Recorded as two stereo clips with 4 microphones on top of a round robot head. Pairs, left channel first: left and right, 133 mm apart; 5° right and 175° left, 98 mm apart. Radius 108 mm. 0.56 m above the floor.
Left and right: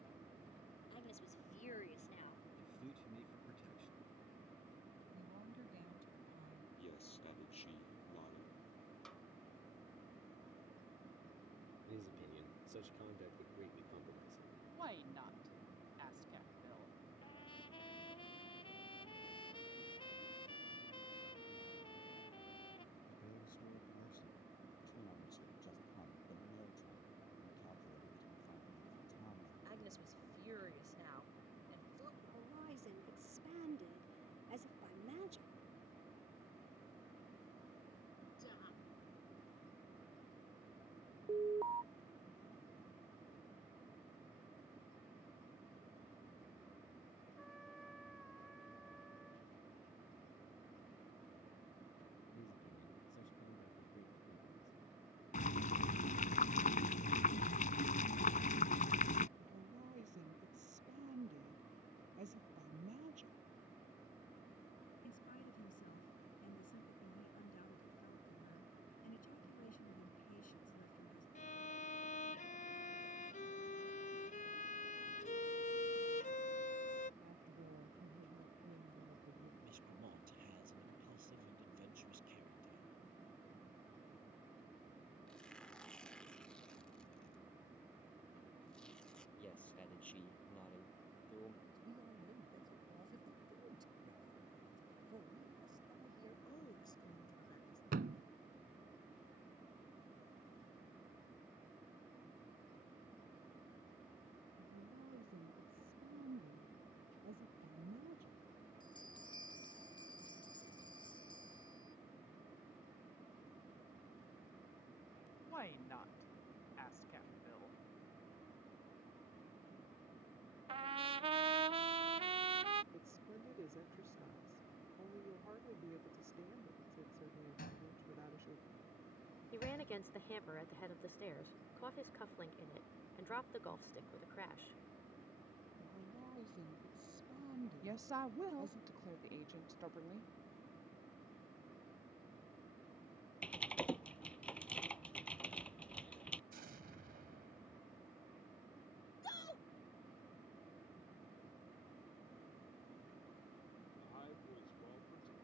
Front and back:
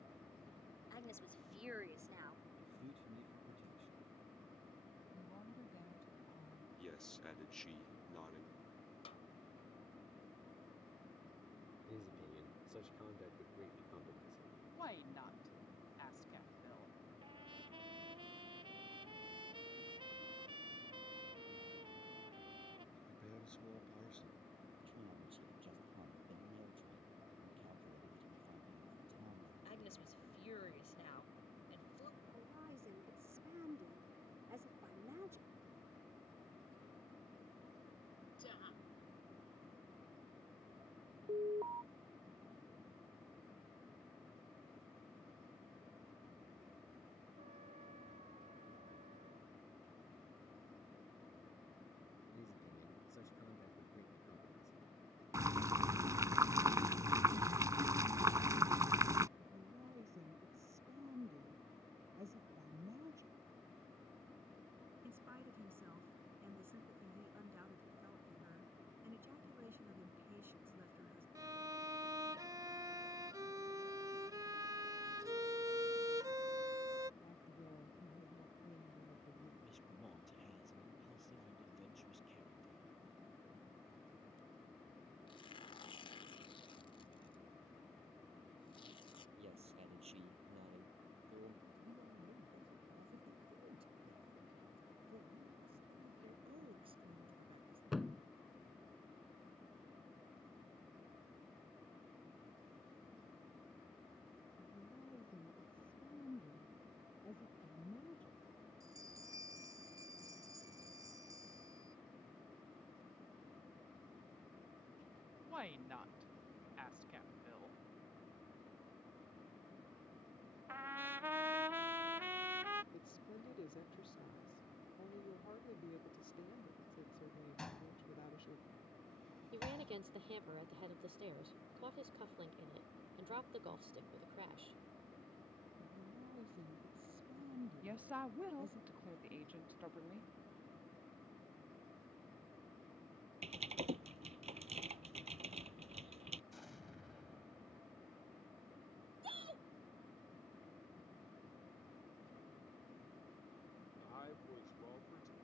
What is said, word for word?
Agnes was furious now. The flute you need for protection. We wander down to the plain. Yes, added she, nodding. In his opinion, such conduct would greatly compromise him. Why not? Asked Captain Bill. The band swore parson. The train on which they had just come had been a mail train, calculated to be five hundred feet long. Agnes was furious now, and felt the horizon expanded as if by magic. Damn. In his opinion, such conduct would greatly compromise him. As if by magic. In spite of himself and the sympathy he undoubtedly felt for her, an ejaculation of impatience left her husband. Doctor Bill, you need not fear my opinion. Miss Grammont has an impulsive and adventurous character. Yes, added she, nodding. For a moment. We all know that a perfectly good girl. For weeks, they all experimented about this thing. Horizon expanded as if by magic. Why not? Asked Captain Bill. It's splendid as exercise. Only you'll hardly be able to stand it, said Sir William Aldrich without a shaking. He ran against the hamper at the head of the stairs, caught his cufflink in it, and dropped the golf stick with a crash. The horizon expanded. Yes, I will, declared the agent stubbornly. Five was well protected.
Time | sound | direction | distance
0.9 | a woman speaking | 40° left | ?
2.6 | a man speaking | 175° right | ?
5.1 | a woman speaking | 70° right | ?
6.8 | a man speaking | 75° left | ?
9.1 | a snare drum | 5° left | ?
11.9 | a man speaking | 105° right | ?
14.7 | a woman speaking | 45° right | ?
17.2 | a trumpet | 140° left | ?
22.9 | a man speaking | 75° left | ?
24.8 | a man speaking | 150° left | ?
29.6 | a woman speaking | 25° right | ?
32.2 | a woman speaking | 120° right | ?
38.4 | a woman speaking | 25° left | ?
41.3 | an alarm | 150° right | ?
47.4 | a trumpet | straight behind | ?
52.3 | a man speaking | 50° left | ?
55.3 | boiling | 115° left | ?
59.4 | a woman speaking | 120° right | ?
65.0 | a woman speaking | 105° left | ?
71.3 | a violin | 120° left | ?
77.2 | a woman speaking | 65° right | ?
79.6 | a man speaking | 95° right | ?
85.3 | tearing paper | 5° left | ?
89.4 | a man speaking | 170° left | ?
91.7 | a man speaking | 150° right | ?
96.5 | a woman speaking | 150° left | ?
97.9 | a thud | 100° right | ?
104.6 | a woman speaking | 85° right | ?
108.8 | a bell | 130° left | ?
115.5 | a woman speaking | 115° left | ?
120.7 | a trumpet | 125° right | ?
122.9 | a woman speaking | 20° right | ?
127.6 | a door slam | 75° left | ?
129.5 | a woman speaking | 165° left | ?
135.8 | a woman speaking | 150° right | ?
137.8 | a woman speaking | 125° right | ?
143.4 | typing on a keyboard | 170° left | ?
146.5 | an explosion | 95° right | ?
149.2 | a shout | 150° left | ?
154.0 | a man speaking | 40° left | ?